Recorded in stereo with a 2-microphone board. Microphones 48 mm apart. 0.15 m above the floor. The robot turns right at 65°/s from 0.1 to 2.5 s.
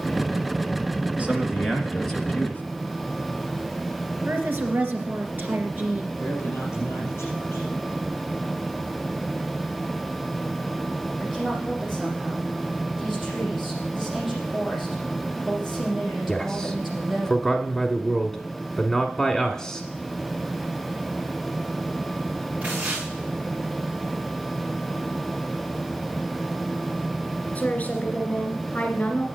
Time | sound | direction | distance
1.2 | a man speaking | 40° right | 2 m
4.3 | a woman speaking | 45° right (ahead or behind) | 2.5 m
6.2 | a man speaking | 65° left (ahead or behind) | 4 m
11.2 | a woman speaking | 5° right (ahead or behind) | 5.5 m
16.3 | a man speaking | 5° left (ahead or behind) | 1.1 m
22.6 | tearing paper | 30° right (ahead or behind) | 6 m
27.6 | a woman speaking | 35° left (ahead or behind) | 1.6 m